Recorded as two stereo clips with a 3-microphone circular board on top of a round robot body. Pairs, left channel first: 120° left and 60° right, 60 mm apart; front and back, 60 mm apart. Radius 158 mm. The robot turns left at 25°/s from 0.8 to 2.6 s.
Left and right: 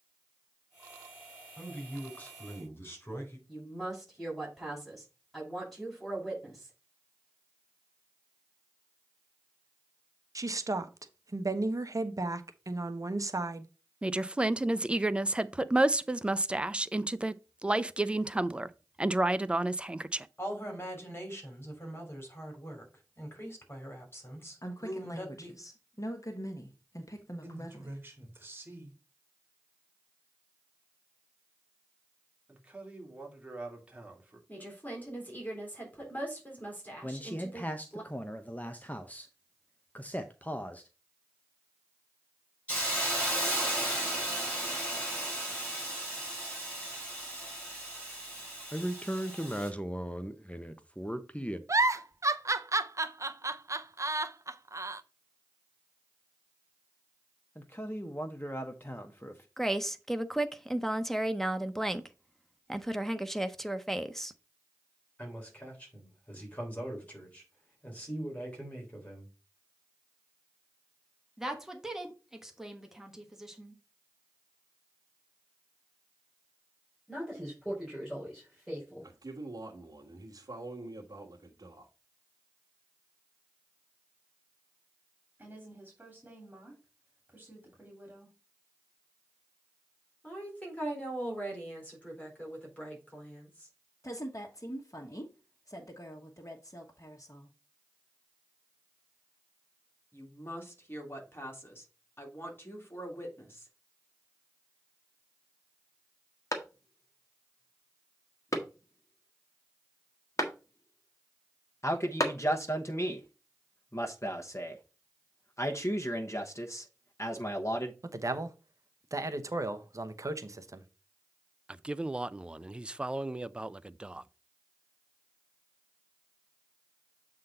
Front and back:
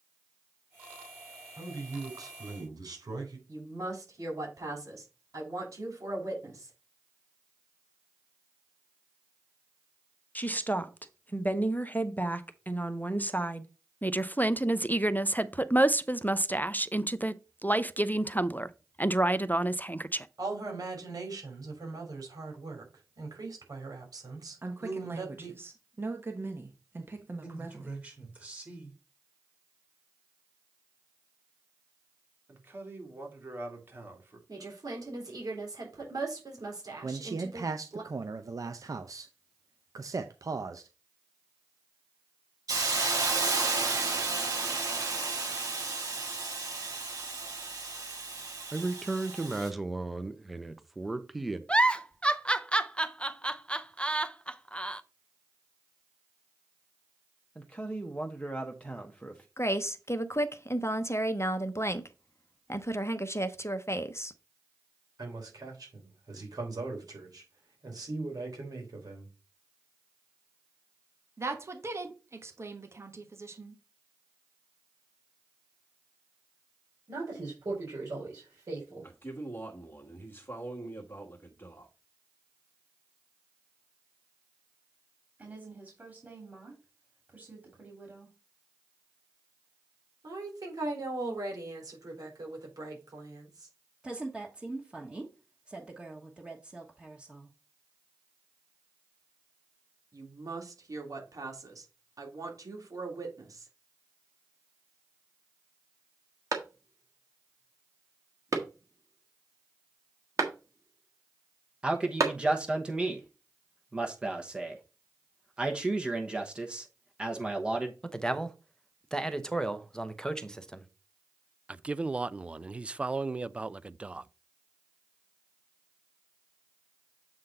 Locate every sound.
1.6 s a man speaking: 160° right, 4 m; by 3.4 s 175° left, 4 m
3.5 s a woman speaking: 155° right, 6 m
10.3 s a woman speaking: 60° right, 1.1 m
14.0 s a woman speaking: 5° right, 0.7 m
20.4 s a woman speaking: 170° left, 3 m
24.6 s a woman speaking: 130° left, 1.2 m
27.4 s a man speaking: 120° right, 2.5 m
32.5 s a man speaking: 130° right, 2.5 m
34.5 s a woman speaking: straight behind, 3.5 m
37.0 s a man speaking: straight behind, 0.8 m
42.7 s a hiss: 170° right, 5.5 m
48.7 s a man speaking: 90° left, 1.0 m
51.7 s a giggle: 70° right, 0.8 m
57.5 s a man speaking: 65° left, 0.9 m
59.6 s a woman speaking: 35° left, 0.7 m
65.2 s a man speaking: 170° right, 3.5 m
71.4 s a woman speaking: 145° right, 1.4 m
77.1 s a man speaking: 160° right, 3 m
79.0 s a man speaking: 55° right, 1.6 m
85.4 s a woman speaking: 125° right, 3 m
90.2 s a woman speaking: 175° right, 4 m
94.0 s a woman speaking: 105° left, 1.4 m
100.1 s a woman speaking: 170° left, 2.5 m
106.5 s a clap: 150° left, 1.5 m
111.8 s a man speaking: 110° left, 1.1 m
118.0 s a man speaking: 80° right, 1.1 m
121.7 s a man speaking: 125° right, 0.5 m